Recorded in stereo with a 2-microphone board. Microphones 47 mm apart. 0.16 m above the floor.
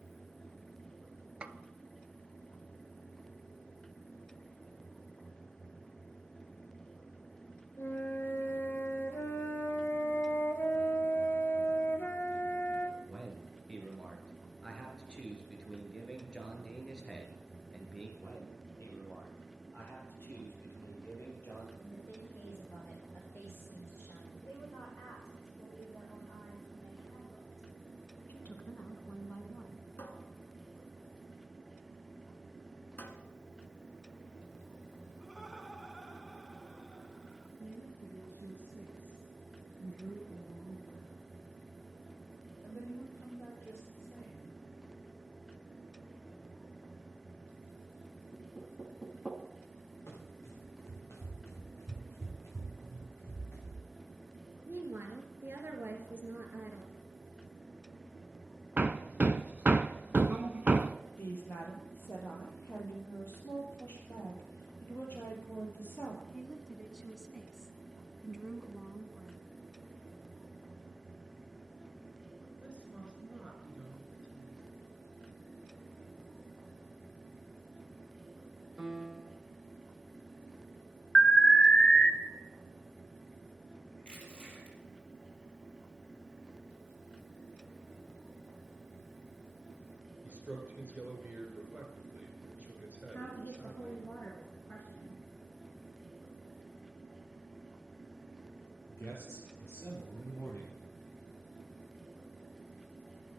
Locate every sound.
1.4 s a snare drum: 20° right (ahead or behind), 0.5 m
7.8 s a flute: 55° left (ahead or behind), 1.0 m
13.1 s a man speaking: 20° left (ahead or behind), 2.5 m
18.2 s a man speaking: 50° left (ahead or behind), 4.5 m
21.8 s a woman speaking: 65° left (ahead or behind), 8 m
24.3 s a woman speaking: 75° left (ahead or behind), 8.5 m
28.3 s a woman speaking: 35° left (ahead or behind), 1.4 m
30.0 s a cupboard door: 45° left (ahead or behind), 1.3 m
35.2 s laughter: 10° left (ahead or behind), 1.7 m
37.6 s a woman speaking: 50° left (ahead or behind), 1.9 m
42.6 s a woman speaking: 55° left (ahead or behind), 6 m
48.3 s knocking: 5° right (ahead or behind), 1.4 m
50.1 s running footsteps: 85° left, 8 m; by 53.8 s 70° left (ahead or behind), 8.5 m
54.7 s a woman speaking: 50° right (ahead or behind), 2 m
58.8 s hammering: 30° right (ahead or behind), 0.5 m
61.2 s a woman speaking: 50° left (ahead or behind), 3.5 m
66.3 s a woman speaking: 15° left (ahead or behind), 1.0 m
72.6 s a woman speaking: 20° right (ahead or behind), 2.5 m
78.8 s a piano: 10° right (ahead or behind), 1.2 m
81.2 s an alarm: 15° left (ahead or behind), 1.2 m
84.0 s crushing: 25° left (ahead or behind), 4.5 m
90.2 s a man speaking: 25° right (ahead or behind), 2 m
93.1 s a woman speaking: 45° left (ahead or behind), 1.7 m
98.9 s a man speaking: 60° left (ahead or behind), 4.5 m